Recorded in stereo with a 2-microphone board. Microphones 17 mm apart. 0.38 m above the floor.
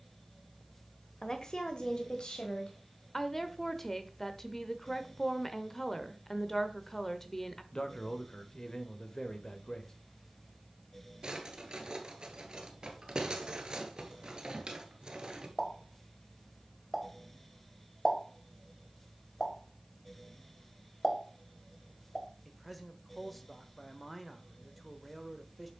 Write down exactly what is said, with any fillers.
Alexei Alexandrovich shivered. I therefore take that to be the correct form and color, and the darker color to be an... Doctor Oldakirk gave in with a very bad grace. A pressing of coal stock by a mine operator to a railroad official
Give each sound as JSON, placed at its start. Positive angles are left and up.
{"t": 1.2, "sound": "a woman speaking", "side_deg": 30, "distance_m": 1.0}
{"t": 3.1, "sound": "a woman speaking", "side_deg": 15, "distance_m": 0.9}
{"t": 7.7, "sound": "a man speaking", "side_deg": 40, "distance_m": 1.0}
{"t": 11.2, "sound": "a drawer", "side_deg": -45, "distance_m": 1.4}
{"t": 15.6, "sound": "a pop", "side_deg": 25, "distance_m": 1.8}
{"t": 22.4, "sound": "a man speaking", "side_deg": -5, "distance_m": 1.0}